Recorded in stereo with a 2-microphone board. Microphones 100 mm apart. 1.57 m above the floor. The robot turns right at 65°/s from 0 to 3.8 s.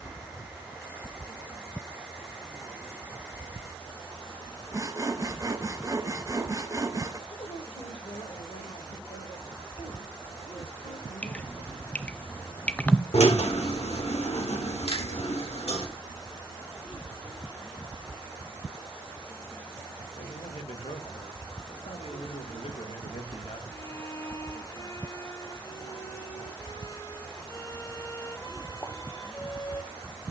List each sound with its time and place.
4.7 s sawing: 35° right (ahead or behind), 1.1 m
7.3 s a woman speaking: 85° left, 7.5 m
11.2 s dripping: 15° left (ahead or behind), 0.6 m
13.1 s a drill: 90° left, 3.5 m
14.9 s chewing: 75° left (ahead or behind), 4 m
20.1 s a man speaking: 85° left, 3 m
23.7 s a violin: 35° left (ahead or behind), 1.5 m
28.8 s a pop: 30° left (ahead or behind), 1.2 m